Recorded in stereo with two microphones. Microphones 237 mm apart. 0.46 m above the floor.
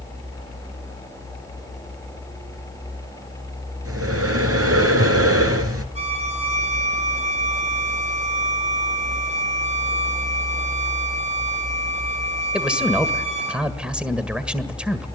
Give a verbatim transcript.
It was soon over, the cloud passing in the direction of the turnpike.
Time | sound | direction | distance
3.9 | breathing | 85° right | 2.0 m
6.0 | a violin | 30° right (ahead or behind) | 5 m
12.5 | a man speaking | 5° right (ahead or behind) | 1.7 m